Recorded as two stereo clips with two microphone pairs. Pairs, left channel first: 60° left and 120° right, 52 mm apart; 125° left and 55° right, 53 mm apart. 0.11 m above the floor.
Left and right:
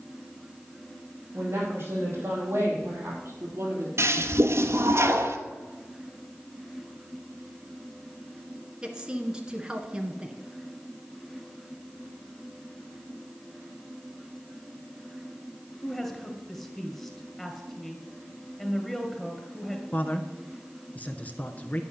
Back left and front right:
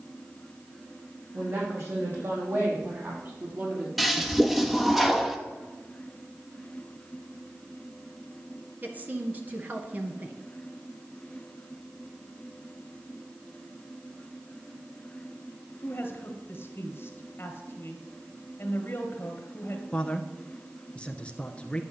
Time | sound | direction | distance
1.3 | a woman speaking | 80° right | 6 m
4.0 | a toilet flushing | 140° right | 1.0 m
8.8 | a woman speaking | 60° right | 1.6 m
15.8 | a woman speaking | 135° left | 2 m
19.9 | a man speaking | 75° left | 1.3 m